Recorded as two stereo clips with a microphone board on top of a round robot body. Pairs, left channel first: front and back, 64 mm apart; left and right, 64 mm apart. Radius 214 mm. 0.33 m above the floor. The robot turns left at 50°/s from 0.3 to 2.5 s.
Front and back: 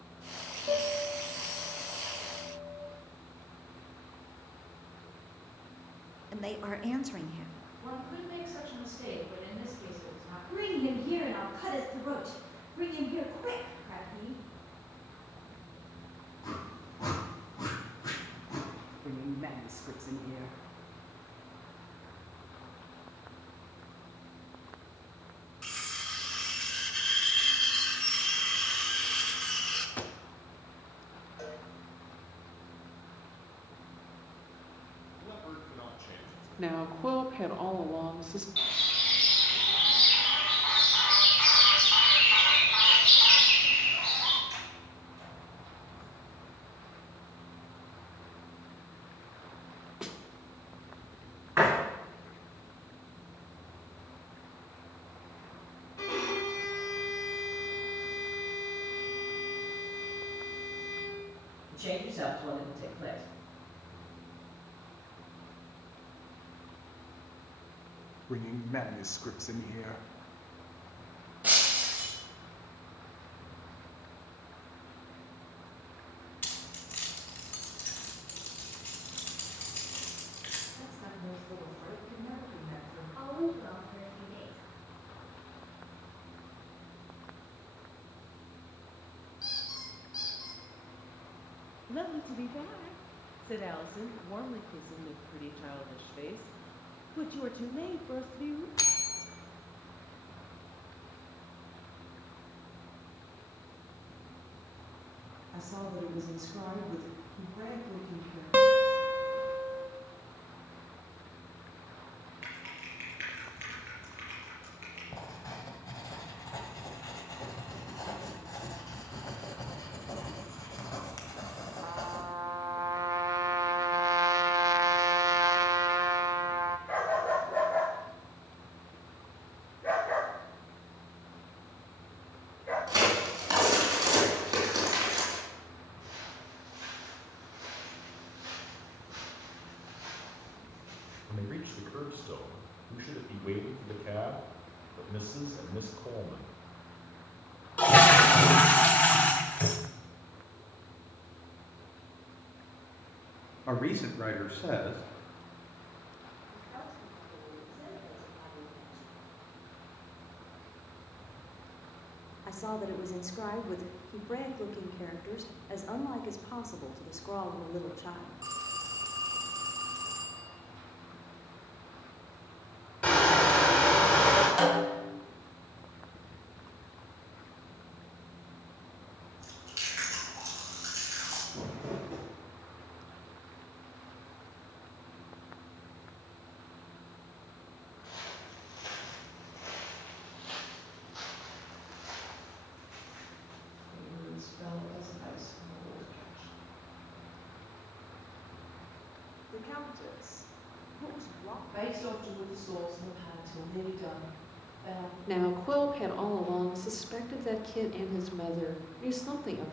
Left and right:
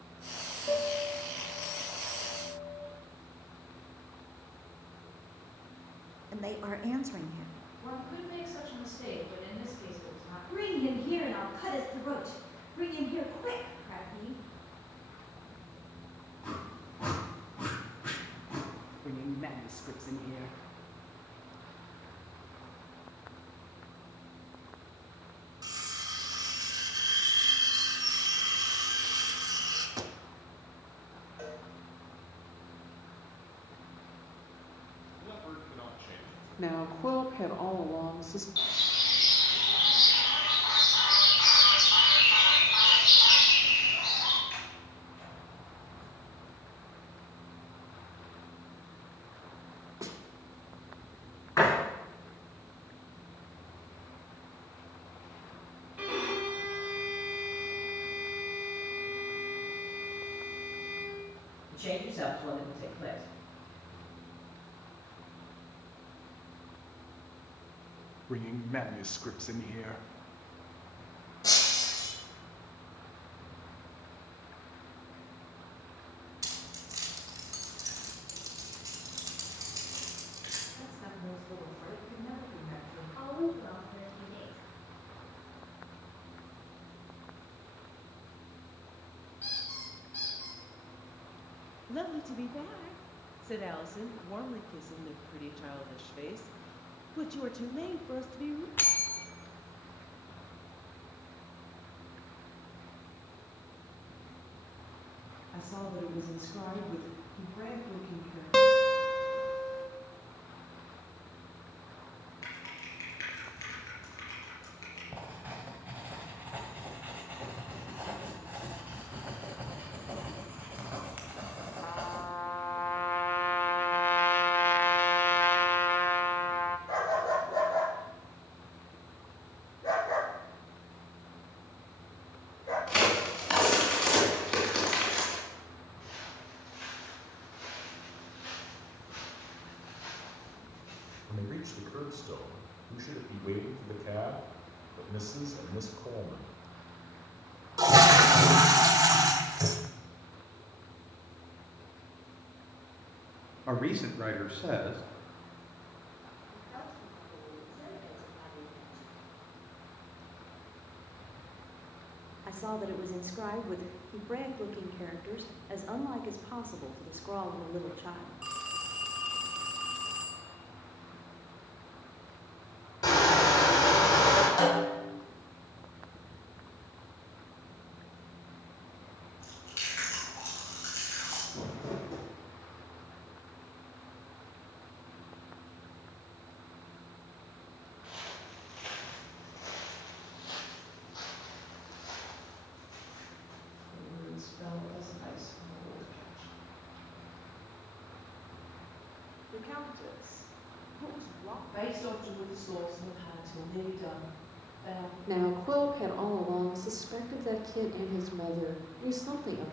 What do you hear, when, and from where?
0.7 s a piano: 150° left, 3 m; by 2.8 s 60° left, 3 m
6.3 s a woman speaking: 95° right, 1.1 m
7.8 s a woman speaking: 125° left, 6 m
10.5 s a woman speaking: 140° left, 6 m
16.4 s a whoosh: 20° left, 3.5 m
19.0 s a man speaking: 160° left, 1.2 m
25.6 s cutlery clinking: 80° right, 1.4 m
30.0 s a pop: 65° right, 0.8 m
31.4 s a cowbell: 35° right, 1.8 m
35.2 s a man speaking: 35° left, 2.5 m
36.6 s a woman speaking: 110° left, 1.6 m
38.6 s a bird: 75° left, 2 m
44.5 s a sliding door: 150° left, 4 m
50.0 s a snare drum: 100° right, 1.8 m
51.6 s a door slam: 130° left, 4.5 m
56.0 s a violin: 25° right, 2.5 m
61.7 s a man speaking: 140° left, 5 m
68.3 s a man speaking: 20° left, 1.3 m
71.4 s breaking glass: 115° left, 1.7 m
76.4 s keys jangling: 60° right, 2 m
80.8 s a woman speaking: 145° left, 5.5 m
83.2 s a woman speaking: 120° left, 5 m
89.4 s a squeak: 25° left, 2 m
91.9 s a woman speaking: 20° left, 1.4 m
98.8 s a bell: 30° left, 0.7 m
105.5 s a woman speaking: 150° left, 4 m
108.5 s a guitar: 165° left, 1.2 m
112.4 s typing on a keyboard: 125° left, 4.5 m
115.1 s writing: 25° right, 1.7 m
121.8 s a trumpet: 150° left, 0.6 m
126.9 s a dog barking: 70° left, 2.5 m
132.9 s a crack: 170° left, 3 m
136.0 s footsteps: 170° left, 6 m; by 141.2 s 135° left, 5.5 m
141.3 s a man speaking: 120° right, 1.8 m
147.8 s a toilet flushing: 65° right, 1.1 m
153.7 s a man speaking: 30° right, 1.8 m
156.5 s a woman speaking: 160° left, 6 m
162.5 s a woman speaking: 35° right, 1.5 m
168.4 s a phone ringing: 165° right, 1.6 m
173.0 s crushing: 70° left, 3.5 m
174.6 s a snare drum: 100° left, 3 m
179.4 s chewing: 140° left, 3.5 m
181.5 s crumpling: 120° left, 4.5 m
188.0 s footsteps: 15° right, 1.1 m; by 193.8 s 105° left, 3 m
193.9 s a woman speaking: 135° left, 7 m
199.5 s a woman speaking: 35° right, 1.9 m
201.7 s a woman speaking: 130° left, 6 m
205.3 s a woman speaking: 85° right, 1.8 m